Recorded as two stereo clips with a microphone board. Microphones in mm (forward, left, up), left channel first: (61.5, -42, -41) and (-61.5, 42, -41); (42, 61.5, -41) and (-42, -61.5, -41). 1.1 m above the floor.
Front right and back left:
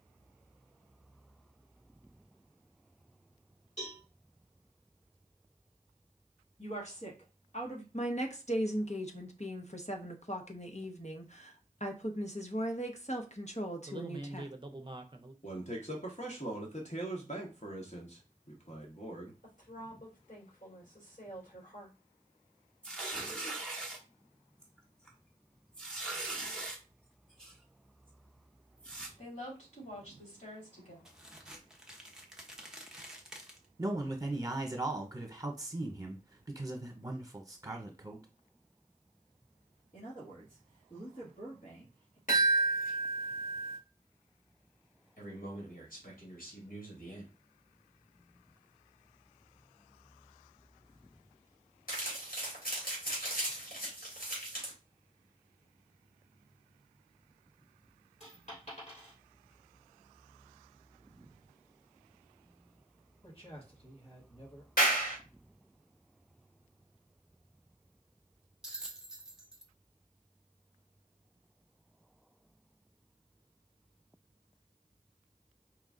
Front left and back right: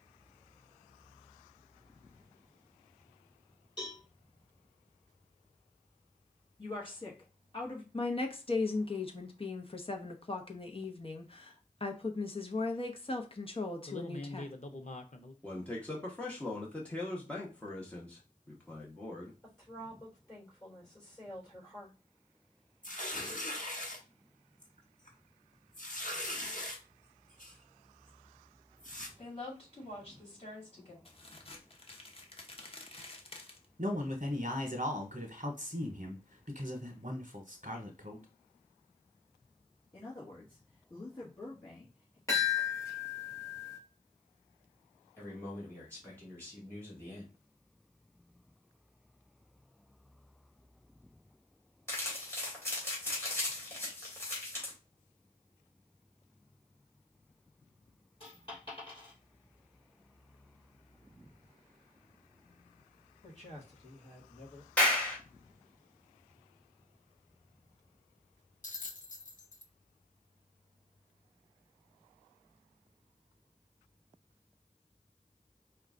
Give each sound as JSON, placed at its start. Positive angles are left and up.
{"t": 3.8, "sound": "a cowbell", "azimuth_deg": 0, "distance_m": 3.5}
{"t": 6.6, "sound": "a woman speaking", "azimuth_deg": 0, "distance_m": 1.5}
{"t": 7.9, "sound": "a woman speaking", "azimuth_deg": 5, "distance_m": 0.8}
{"t": 13.9, "sound": "a man speaking", "azimuth_deg": 90, "distance_m": 0.7}
{"t": 15.4, "sound": "a man speaking", "azimuth_deg": -25, "distance_m": 0.9}
{"t": 19.4, "sound": "a woman speaking", "azimuth_deg": -5, "distance_m": 3.5}
{"t": 22.8, "sound": "tearing paper", "azimuth_deg": 50, "distance_m": 1.1}
{"t": 29.2, "sound": "a woman speaking", "azimuth_deg": 5, "distance_m": 3.0}
{"t": 31.1, "sound": "a crack", "azimuth_deg": 60, "distance_m": 0.7}
{"t": 33.8, "sound": "a man speaking", "azimuth_deg": -150, "distance_m": 0.7}
{"t": 39.9, "sound": "a man speaking", "azimuth_deg": 0, "distance_m": 1.5}
{"t": 42.3, "sound": "a chime", "azimuth_deg": -15, "distance_m": 2.5}
{"t": 45.2, "sound": "a man speaking", "azimuth_deg": -20, "distance_m": 2.0}
{"t": 51.9, "sound": "crumpling", "azimuth_deg": -20, "distance_m": 2.5}
{"t": 58.2, "sound": "a dropped coin", "azimuth_deg": 5, "distance_m": 3.5}
{"t": 63.2, "sound": "a man speaking", "azimuth_deg": 15, "distance_m": 1.8}
{"t": 64.8, "sound": "a clap", "azimuth_deg": -25, "distance_m": 1.4}
{"t": 68.6, "sound": "a bell", "azimuth_deg": 60, "distance_m": 0.7}